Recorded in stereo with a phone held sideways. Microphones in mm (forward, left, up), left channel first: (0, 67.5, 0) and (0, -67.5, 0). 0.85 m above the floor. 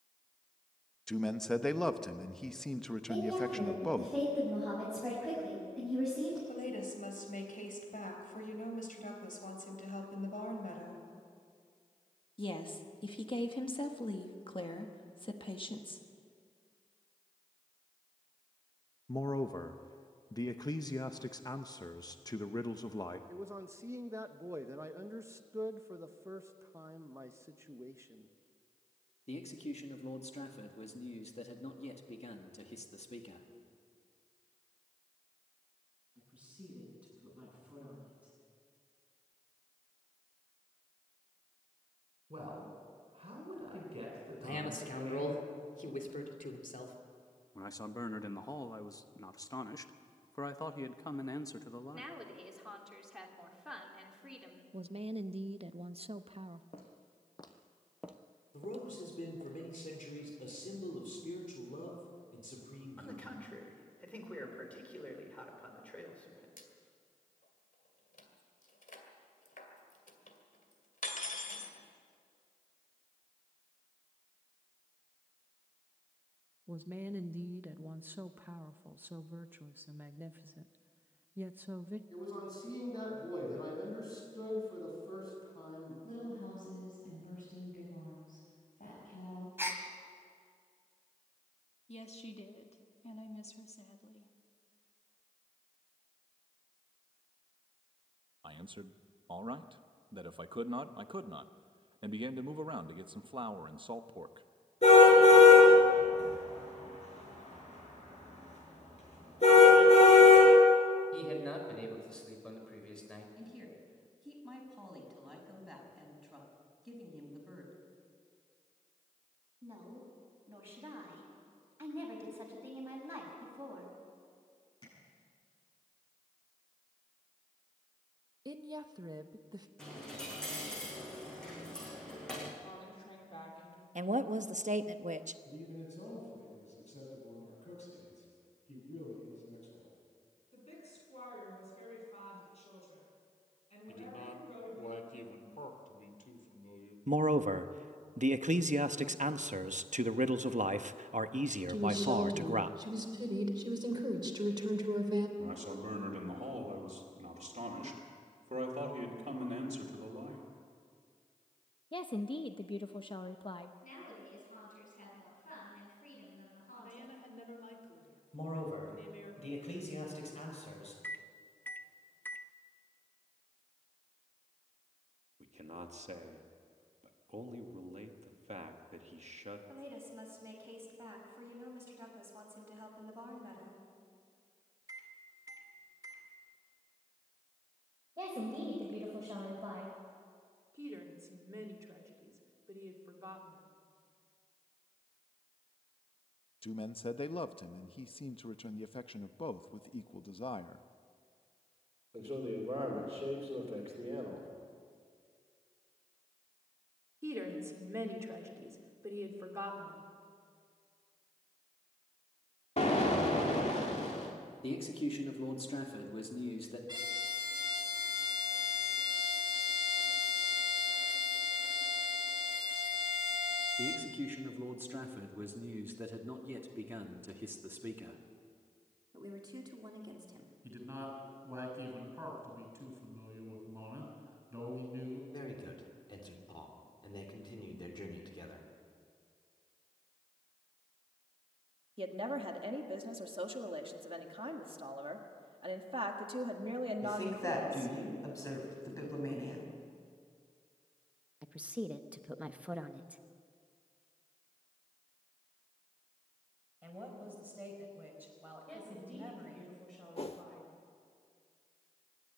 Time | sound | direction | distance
1.1 | a man speaking | 5° left (ahead or behind) | 0.8 m
3.1 | a woman speaking | centre (ahead or behind) | 6 m
6.5 | a woman speaking | 85° left | 3.5 m
12.4 | a woman speaking | 40° left (ahead or behind) | 1.4 m
19.1 | a man speaking | 30° left (ahead or behind) | 0.7 m
23.3 | a man speaking | 20° right (ahead or behind) | 0.8 m
29.3 | a man speaking | 55° left (ahead or behind) | 1.8 m
36.1 | a woman speaking | 10° right (ahead or behind) | 7.5 m
42.3 | a man speaking | 45° right (ahead or behind) | 3.5 m
44.4 | a man speaking | 75° left (ahead or behind) | 2.5 m
47.5 | a man speaking | 25° left (ahead or behind) | 0.8 m
51.9 | a woman speaking | 5° right (ahead or behind) | 3 m
54.7 | a woman speaking | 45° right (ahead or behind) | 0.6 m
56.7 | footsteps | 45° left (ahead or behind) | 2.5 m
58.5 | a man speaking | 75° left (ahead or behind) | 3 m
63.0 | a man speaking | 10° left (ahead or behind) | 3.5 m
66.6 | a squeak | 90° left | 2 m
71.0 | cutlery clinking | 85° left | 2.0 m
76.7 | a woman speaking | 15° right (ahead or behind) | 0.6 m
82.1 | a man speaking | 30° left (ahead or behind) | 7 m
86.0 | a woman speaking | 80° left | 6.5 m
89.6 | a gasp | 15° right (ahead or behind) | 1.8 m
91.9 | a woman speaking | 50° left (ahead or behind) | 1.6 m
98.4 | a man speaking | 40° right (ahead or behind) | 0.6 m
104.8 | a car horn | 55° left (ahead or behind) | 7 m
111.1 | a man speaking | 5° left (ahead or behind) | 4 m
113.4 | a woman speaking | 5° right (ahead or behind) | 5.5 m
119.6 | a woman speaking | 20° right (ahead or behind) | 5.5 m
124.8 | tapping | 35° left (ahead or behind) | 9 m
128.4 | a woman speaking | 30° right (ahead or behind) | 0.8 m
129.8 | a dropped coin | 5° left (ahead or behind) | 6.5 m
132.6 | a woman speaking | 40° left (ahead or behind) | 2.5 m
133.9 | a woman speaking | 65° right (ahead or behind) | 0.8 m
135.4 | a man speaking | 60° left (ahead or behind) | 7.5 m
140.5 | a woman speaking | 50° left (ahead or behind) | 8.5 m
143.9 | a man speaking | 70° left (ahead or behind) | 2.5 m
147.1 | a man speaking | 65° right (ahead or behind) | 0.8 m
151.7 | a woman speaking | 35° right (ahead or behind) | 2.5 m
155.4 | a man speaking | 55° right (ahead or behind) | 2.5 m
161.9 | a woman speaking | 40° left (ahead or behind) | 0.7 m
163.8 | a woman speaking | 75° left (ahead or behind) | 7.5 m
166.8 | a woman speaking | 75° left (ahead or behind) | 3 m
168.3 | a man speaking | 55° left (ahead or behind) | 5 m
171.0 | a microwave | 15° left (ahead or behind) | 0.6 m
175.4 | a man speaking | 55° right (ahead or behind) | 1.4 m
179.7 | a woman speaking | 20° right (ahead or behind) | 5.5 m
184.9 | a microwave | 25° right (ahead or behind) | 2.5 m
188.2 | a woman speaking | 30° right (ahead or behind) | 3.5 m
190.7 | a woman speaking | 25° right (ahead or behind) | 2.5 m
196.6 | a man speaking | 40° left (ahead or behind) | 0.6 m
202.1 | a man speaking | 25° right (ahead or behind) | 3 m
207.2 | a woman speaking | 20° right (ahead or behind) | 2.5 m
212.8 | an explosion | 55° left (ahead or behind) | 2.5 m
214.6 | a man speaking | 45° left (ahead or behind) | 2 m
216.9 | a violin | 30° right (ahead or behind) | 1.6 m
223.8 | a man speaking | 15° right (ahead or behind) | 1.6 m
229.1 | a woman speaking | 30° right (ahead or behind) | 2 m
230.6 | a man speaking | 20° right (ahead or behind) | 5 m
235.3 | a man speaking | 35° left (ahead or behind) | 3 m
242.0 | a woman speaking | 40° right (ahead or behind) | 1.7 m
247.0 | a woman speaking | 25° left (ahead or behind) | 5.5 m
251.4 | a woman speaking | 10° right (ahead or behind) | 0.9 m
256.8 | a woman speaking | 10° right (ahead or behind) | 4.5 m
258.7 | a woman speaking | 5° left (ahead or behind) | 3.5 m
260.2 | a whoosh | 50° left (ahead or behind) | 0.9 m